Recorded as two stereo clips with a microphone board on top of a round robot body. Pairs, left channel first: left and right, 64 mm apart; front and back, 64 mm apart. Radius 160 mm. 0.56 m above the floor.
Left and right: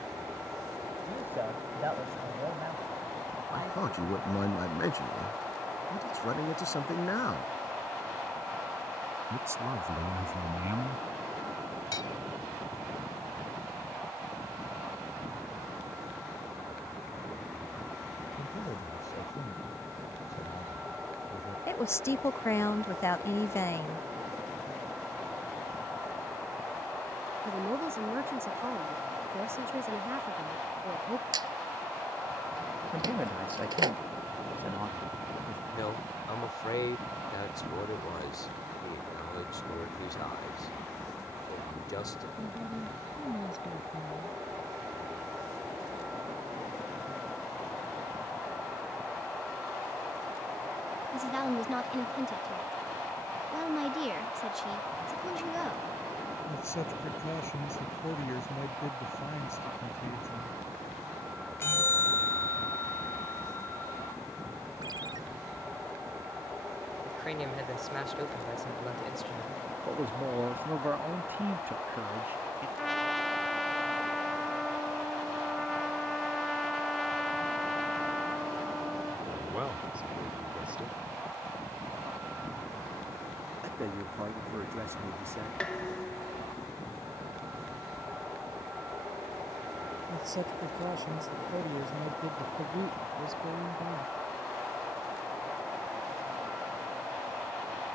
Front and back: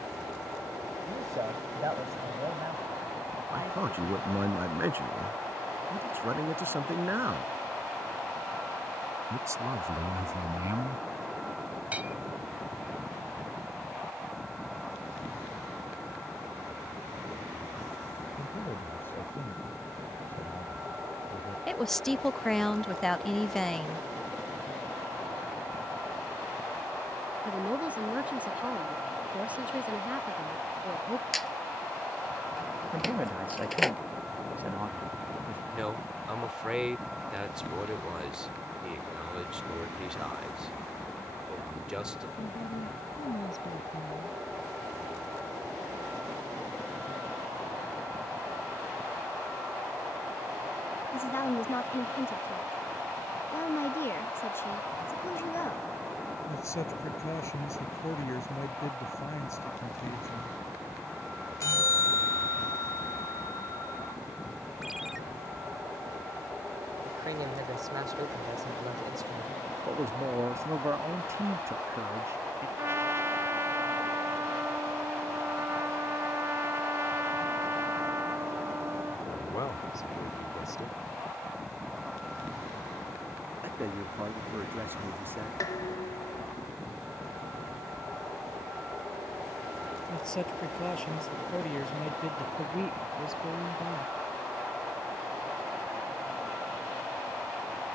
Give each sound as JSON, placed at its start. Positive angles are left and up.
{"t": 1.1, "sound": "a man speaking", "azimuth_deg": -155}
{"t": 3.5, "sound": "a man speaking", "azimuth_deg": 125}
{"t": 9.3, "sound": "a man speaking", "azimuth_deg": -140}
{"t": 11.9, "sound": "a bell", "azimuth_deg": 110}
{"t": 18.4, "sound": "a man speaking", "azimuth_deg": 55}
{"t": 21.7, "sound": "a woman speaking", "azimuth_deg": 80}
{"t": 27.4, "sound": "a woman speaking", "azimuth_deg": -120}
{"t": 31.3, "sound": "a squeak", "azimuth_deg": -90}
{"t": 32.9, "sound": "a man speaking", "azimuth_deg": -135}
{"t": 35.7, "sound": "a man speaking", "azimuth_deg": 100}
{"t": 42.4, "sound": "a woman speaking", "azimuth_deg": -10}
{"t": 51.1, "sound": "a woman speaking", "azimuth_deg": -10}
{"t": 56.5, "sound": "a man speaking", "azimuth_deg": 40}
{"t": 61.6, "sound": "a bell", "azimuth_deg": 40}
{"t": 64.8, "sound": "a ringtone", "azimuth_deg": -95}
{"t": 67.0, "sound": "a man speaking", "azimuth_deg": 175}
{"t": 69.9, "sound": "a man speaking", "azimuth_deg": -145}
{"t": 72.8, "sound": "a trumpet", "azimuth_deg": 175}
{"t": 79.3, "sound": "a man speaking", "azimuth_deg": -20}
{"t": 83.6, "sound": "a man speaking", "azimuth_deg": -130}
{"t": 85.6, "sound": "dishes clattering", "azimuth_deg": 15}
{"t": 90.1, "sound": "a man speaking", "azimuth_deg": -80}
{"t": 92.6, "sound": "a woman speaking", "azimuth_deg": -100}